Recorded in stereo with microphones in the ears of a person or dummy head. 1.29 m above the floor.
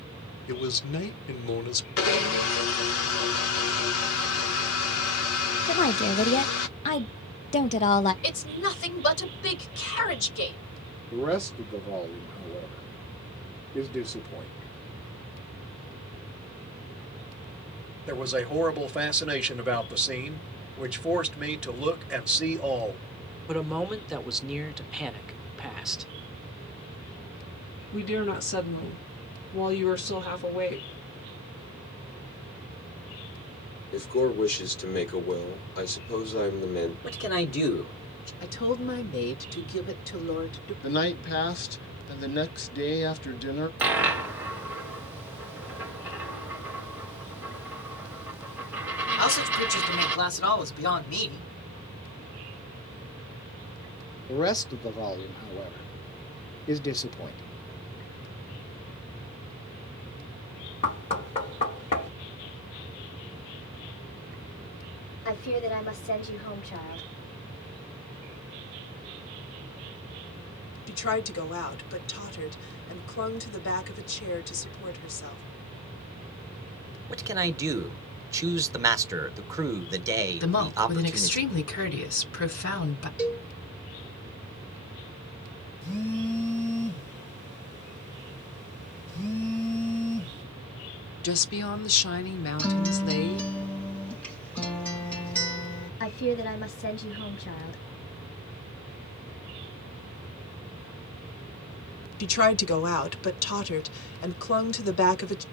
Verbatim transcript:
It was night in Mona's... Did I do, Lydia? I don't at all like... It's nothing but a big carriage game. The rest of the volume, however, is disappointing. There was a horrible fascination about the scene, which forced me to look and see all. But a moment that was near to panic passed. We dare not suddenly, while you are still half awake. If Gore wishes to make a will, I suppose I'm the man. What can I do? I told my maid to give it to Lord Du... The night passed, and the next day after dinner... How such creatures can make glass at all is beyond me. The rest of the volume, however, is disappointing. I fear that I must send you home, child. She tried to go out, but tottered and clung to the back of a chair to support herself. What can I do? Choose the master, the crew, the day, the monk, the with an extremely courteous, profound... Just beyond the shining mountains lay... I fear that I must send you home, child. She tried to go out, but tottered and clung to the back of a...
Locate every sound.
0.5 s a man speaking: 75° left (ahead or behind), 1.1 m
2.0 s a blender: 85° left, 0.9 m
5.7 s a woman speaking: 35° left (ahead or behind), 0.8 m
8.2 s a woman speaking: 65° left (ahead or behind), 2.5 m
11.1 s a man speaking: centre (ahead or behind), 1.2 m
18.1 s a man speaking: 5° right (ahead or behind), 1.4 m
23.5 s a man speaking: centre (ahead or behind), 0.8 m
27.9 s a woman speaking: 55° left (ahead or behind), 1.6 m
33.9 s a man speaking: 50° left (ahead or behind), 3 m
37.0 s a man speaking: 75° left (ahead or behind), 3 m
38.4 s a woman speaking: 45° left (ahead or behind), 1.7 m
40.8 s a man speaking: 55° left (ahead or behind), 1.1 m
43.8 s a dropped coin: 10° right (ahead or behind), 0.6 m
49.2 s a man speaking: 70° left (ahead or behind), 3.5 m
54.3 s a man speaking: 20° left (ahead or behind), 0.6 m
60.8 s knocking: 35° left (ahead or behind), 2.5 m
65.2 s a woman speaking: 65° left (ahead or behind), 2.5 m
70.9 s a woman speaking: 70° left (ahead or behind), 2 m
77.1 s a man speaking: 20° right (ahead or behind), 0.9 m
80.4 s a woman speaking: 70° left (ahead or behind), 3.5 m
83.2 s a cowbell: 10° right (ahead or behind), 1.3 m
85.8 s a phone buzzing: 10° left (ahead or behind), 1.7 m
91.2 s a woman speaking: 75° left (ahead or behind), 0.9 m
92.6 s a guitar: 10° left (ahead or behind), 1.2 m
96.0 s a woman speaking: 60° left (ahead or behind), 1.1 m
102.2 s a woman speaking: 80° left, 1.1 m